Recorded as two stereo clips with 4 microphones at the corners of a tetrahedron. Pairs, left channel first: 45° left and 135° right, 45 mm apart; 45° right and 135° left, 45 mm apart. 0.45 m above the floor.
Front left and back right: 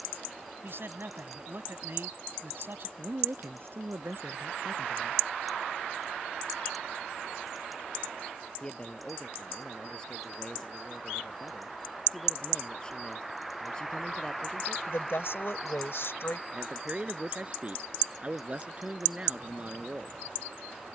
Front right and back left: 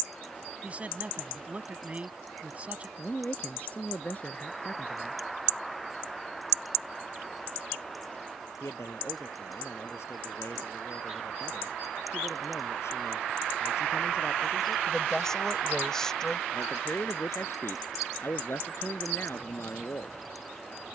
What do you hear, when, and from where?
0.6 s a man speaking: 165° right
3.0 s a man speaking: 100° right
8.6 s a man speaking: 30° right
14.9 s a woman speaking: 35° left
16.5 s a man speaking: 75° right